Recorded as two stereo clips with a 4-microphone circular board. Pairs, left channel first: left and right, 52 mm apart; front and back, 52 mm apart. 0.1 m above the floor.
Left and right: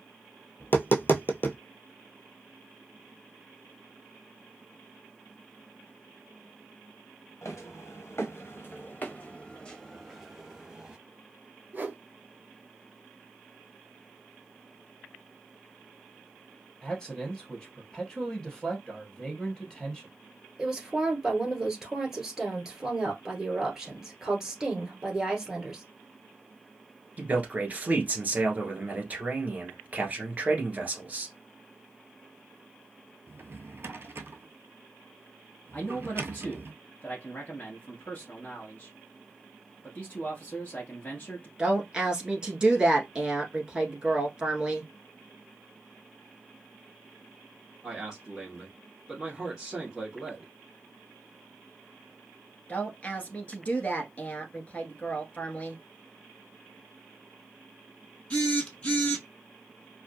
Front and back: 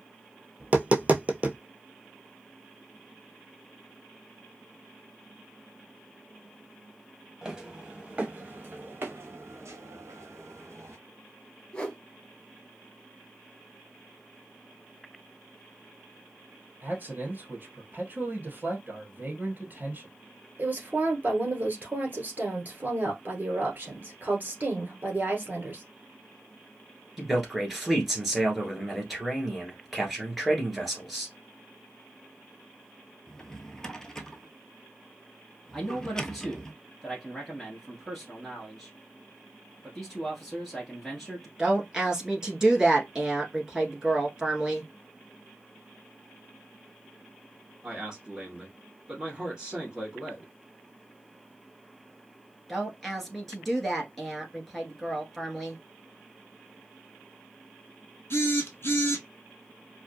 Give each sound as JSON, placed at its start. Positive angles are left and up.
{"t": 0.6, "sound": "tapping", "azimuth_deg": 125, "distance_m": 0.6}
{"t": 7.4, "sound": "footsteps", "azimuth_deg": 105, "distance_m": 1.5}
{"t": 11.7, "sound": "a whoosh", "azimuth_deg": -65, "distance_m": 1.0}
{"t": 16.8, "sound": "a man speaking", "azimuth_deg": 160, "distance_m": 1.4}
{"t": 20.6, "sound": "a woman speaking", "azimuth_deg": -165, "distance_m": 1.4}
{"t": 27.2, "sound": "a man speaking", "azimuth_deg": -100, "distance_m": 1.5}
{"t": 33.3, "sound": "a drawer", "azimuth_deg": -75, "distance_m": 0.6}
{"t": 35.7, "sound": "a man speaking", "azimuth_deg": 90, "distance_m": 1.2}
{"t": 41.6, "sound": "a woman speaking", "azimuth_deg": -130, "distance_m": 1.1}
{"t": 47.8, "sound": "a man speaking", "azimuth_deg": -145, "distance_m": 1.4}
{"t": 52.7, "sound": "a woman speaking", "azimuth_deg": 85, "distance_m": 1.2}
{"t": 58.3, "sound": "a phone buzzing", "azimuth_deg": 25, "distance_m": 0.9}